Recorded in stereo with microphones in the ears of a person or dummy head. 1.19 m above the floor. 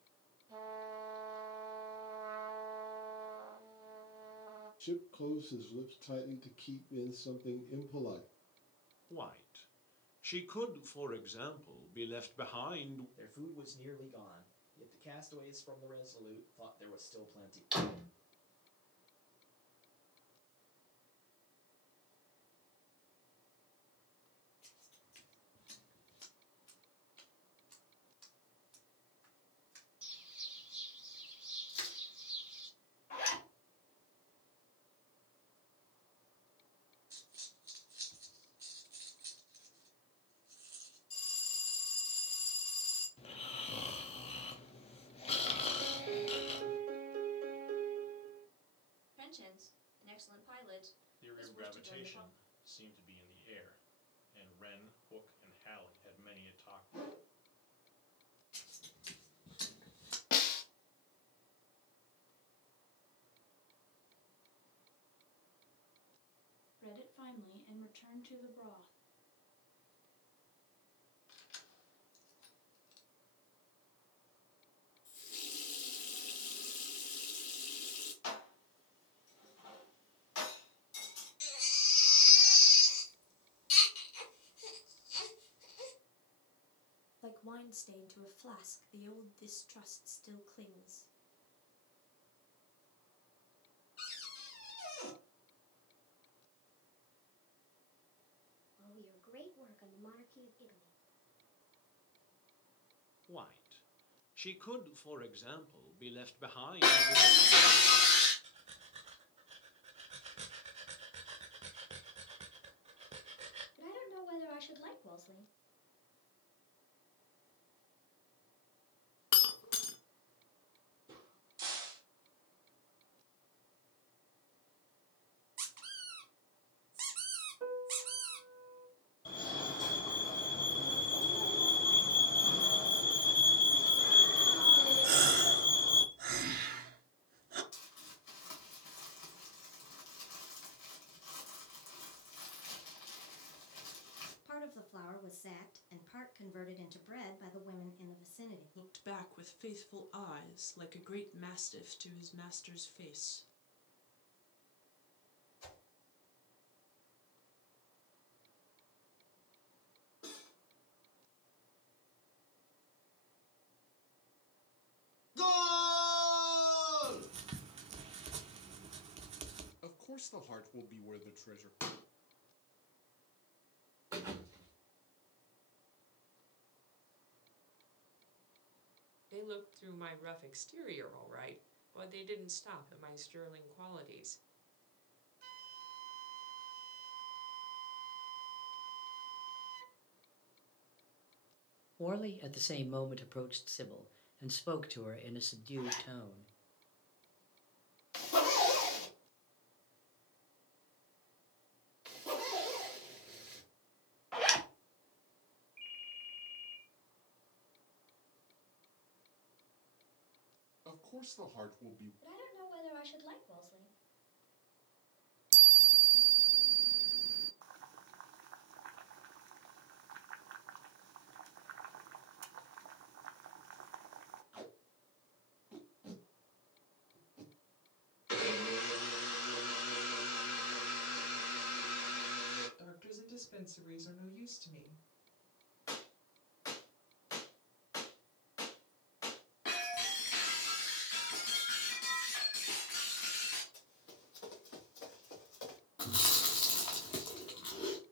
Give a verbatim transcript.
Chip closed his lips tightly to keep in something impolite. Quite. She could, for example, be left behind. Their food was nearly gone, yet the castaways from the Resolute thought there was still plenty. An excellent pilot. Theory of gravitation seemed to be in the air, and Wren, Hook, and Hallie had many a talk. Read it finally and returned to the broth. Like wine stain to a flask, the old distrust still clings. All your great work on the monarchy of Italy. White. She could, for example, be left behind with But I don't know whether I should like Wellesley. Part of the flour was sacked and part converted into bread by the women in the vicinity. Looked back with faithful eyes, like a great mastiff to his master's face. Goal! Of course the heart will be where the treasure... They looked through my rough exterior all right, but they didn't stop at my sterling qualities. Worley at the same moment approached Sybil and spoke to her in a subdued tone. Of course the heart will be... But I don't know whether I should like Wellesley. Doctors and dispensaries are no use to me.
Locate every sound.
0.5 s a trumpet: 15° right (ahead or behind), 0.7 m
4.8 s a man speaking: 40° left (ahead or behind), 0.7 m
9.1 s a man speaking: 10° left (ahead or behind), 0.8 m
13.2 s a man speaking: 15° left (ahead or behind), 1.0 m
17.7 s a door slam: 5° right (ahead or behind), 2.5 m
24.6 s footsteps: 35° left (ahead or behind), 1.8 m; by 29.9 s 10° right (ahead or behind), 2.5 m
30.0 s a bird: 10° right (ahead or behind), 3 m
31.7 s crushing: 30° left (ahead or behind), 1.8 m
33.1 s a zipper: 45° left (ahead or behind), 2.0 m
37.1 s a dropped coin: 10° right (ahead or behind), 1.0 m
41.1 s a bell: 25° left (ahead or behind), 2 m
43.2 s snoring: 30° left (ahead or behind), 0.6 m
45.8 s a piano: 45° right (ahead or behind), 0.5 m
49.2 s a woman speaking: 25° right (ahead or behind), 2 m
51.2 s a man speaking: 20° left (ahead or behind), 1.2 m
56.9 s a whoosh: 85° left, 3 m
58.5 s footsteps: 45° left (ahead or behind), 1.9 m; by 60.2 s 10° left (ahead or behind), 1.4 m
60.3 s a snare drum: 50° left (ahead or behind), 0.7 m
66.8 s a woman speaking: 65° left (ahead or behind), 1.7 m
71.3 s keys jangling: 70° left (ahead or behind), 0.9 m
75.0 s a running tap: 45° left (ahead or behind), 0.8 m
78.2 s dishes clattering: 80° left, 2.5 m
81.4 s a baby crying: 85° left, 2.5 m
87.2 s a woman speaking: 70° left (ahead or behind), 1.1 m
94.0 s a cupboard door: 55° left (ahead or behind), 1.9 m
98.8 s a woman speaking: 10° left (ahead or behind), 1.7 m
103.3 s a man speaking: 10° left (ahead or behind), 0.7 m
106.8 s breaking glass: 65° left (ahead or behind), 1.6 m
108.4 s breathing: 30° right (ahead or behind), 0.6 m
113.8 s a woman speaking: 55° left (ahead or behind), 1.5 m
119.3 s breaking glass: 55° left (ahead or behind), 0.6 m
121.1 s a crack: 25° right (ahead or behind), 1.5 m
125.6 s a squeak: 45° right (ahead or behind), 1.4 m
127.6 s a piano: 15° right (ahead or behind), 2.0 m
129.2 s a fire alarm: 20° left (ahead or behind), 1.6 m
135.0 s a gasp: 45° right (ahead or behind), 0.7 m
137.7 s crumpling: 70° left (ahead or behind), 2.5 m
144.4 s a woman speaking: 60° left (ahead or behind), 0.8 m
148.8 s a woman speaking: 55° left (ahead or behind), 0.7 m
155.6 s a whoosh: 80° left, 3 m
160.2 s cutlery clinking: 80° left, 2 m
165.3 s a shout: 80° left, 3 m
167.0 s writing: 30° right (ahead or behind), 0.5 m
169.8 s a man speaking: 50° left (ahead or behind), 0.7 m
171.8 s a pop: 10° left (ahead or behind), 0.9 m
174.1 s a thud: 20° right (ahead or behind), 1.0 m
179.3 s a woman speaking: 65° right (ahead or behind), 1.0 m
185.4 s a flute: 50° right (ahead or behind), 0.6 m
192.0 s a man speaking: 10° left (ahead or behind), 0.8 m
195.8 s a zipper: 75° left (ahead or behind), 1.3 m
198.1 s a zipper: 70° left (ahead or behind), 1.9 m
202.1 s a zipper: 5° right (ahead or behind), 2.5 m
204.3 s a zipper: centre (ahead or behind), 0.8 m
205.8 s a ringtone: 5° left (ahead or behind), 1.6 m
210.8 s a man speaking: 20° right (ahead or behind), 1.2 m
212.2 s a woman speaking: 25° left (ahead or behind), 2 m
215.5 s a chime: 75° right (ahead or behind), 0.5 m
217.6 s boiling: 60° right (ahead or behind), 0.5 m
224.5 s tape being pulled: 10° right (ahead or behind), 1.2 m
228.3 s a blender: 85° left, 2.5 m
232.8 s a woman speaking: 40° left (ahead or behind), 2 m
235.9 s a gunshot: 20° left (ahead or behind), 0.5 m
239.7 s breaking glass: 45° left (ahead or behind), 1.4 m
243.7 s running footsteps: 50° left (ahead or behind), 1.7 m; by 245.8 s 65° left (ahead or behind), 3 m
246.0 s chewing: 30° left (ahead or behind), 0.9 m